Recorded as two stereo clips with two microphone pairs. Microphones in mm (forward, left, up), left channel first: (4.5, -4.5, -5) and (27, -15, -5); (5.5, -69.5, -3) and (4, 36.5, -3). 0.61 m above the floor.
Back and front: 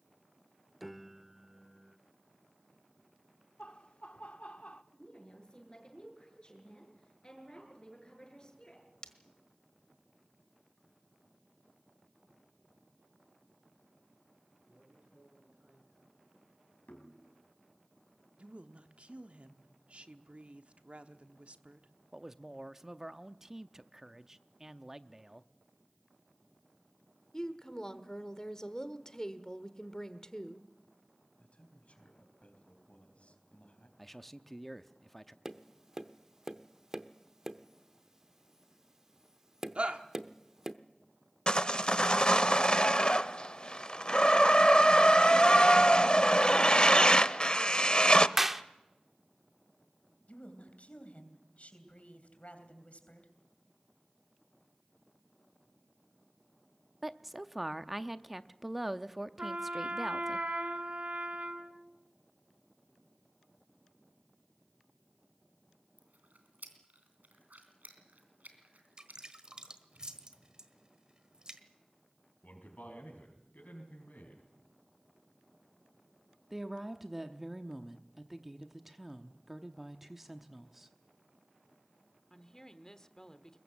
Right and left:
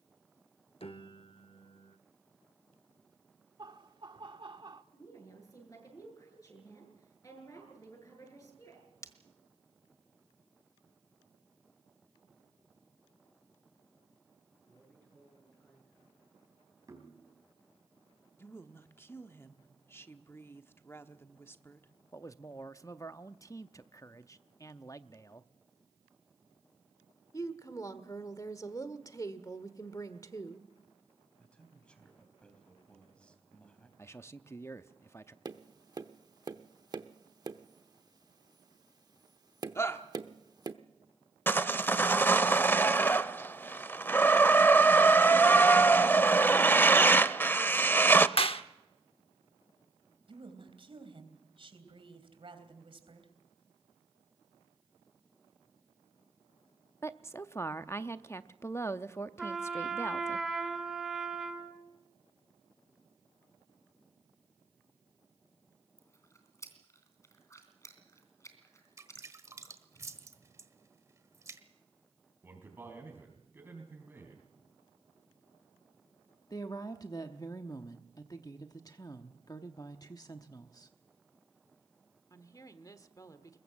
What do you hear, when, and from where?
0.8 s a piano: 115° right, 0.8 m
3.6 s laughter: 125° left, 1.3 m
4.9 s a woman speaking: 145° right, 8 m
9.0 s breaking glass: 150° right, 1.5 m
14.6 s a man speaking: 10° right, 9.5 m
16.9 s knocking: 145° left, 4.5 m
18.4 s a woman speaking: 30° right, 1.0 m
22.1 s a man speaking: 85° right, 0.6 m
27.3 s a woman speaking: 145° right, 1.4 m
31.4 s a man speaking: 170° right, 3.5 m
34.0 s a man speaking: 125° right, 0.6 m
35.5 s tapping: 40° left, 0.8 m
39.8 s a shout: 35° right, 1.5 m
41.5 s sawing: 155° right, 0.5 m
48.4 s a clap: 105° right, 0.8 m
50.3 s a woman speaking: 120° left, 3 m
57.0 s a woman speaking: 100° right, 0.6 m
59.4 s a trumpet: 5° left, 1.5 m
66.0 s chewing: 30° right, 3 m
69.0 s dripping: 30° left, 1.4 m
72.4 s a man speaking: 160° left, 4 m
76.5 s a woman speaking: 100° right, 0.9 m
82.3 s a woman speaking: 140° right, 1.3 m